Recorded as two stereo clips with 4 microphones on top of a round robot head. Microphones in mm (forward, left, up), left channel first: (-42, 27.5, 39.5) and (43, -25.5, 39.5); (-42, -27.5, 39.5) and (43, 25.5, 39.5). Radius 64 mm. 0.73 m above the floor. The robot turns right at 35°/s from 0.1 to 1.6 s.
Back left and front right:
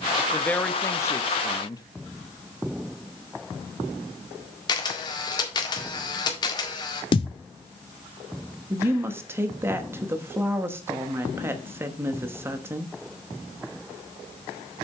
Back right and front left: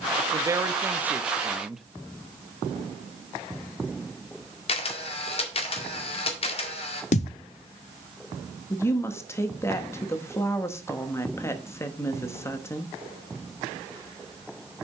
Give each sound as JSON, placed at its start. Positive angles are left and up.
{"t": 0.3, "sound": "a woman speaking", "azimuth_deg": 75, "distance_m": 0.6}
{"t": 4.7, "sound": "a camera shutter", "azimuth_deg": -165, "distance_m": 1.9}
{"t": 7.1, "sound": "a thud", "azimuth_deg": -165, "distance_m": 0.6}
{"t": 8.7, "sound": "a woman speaking", "azimuth_deg": -90, "distance_m": 0.9}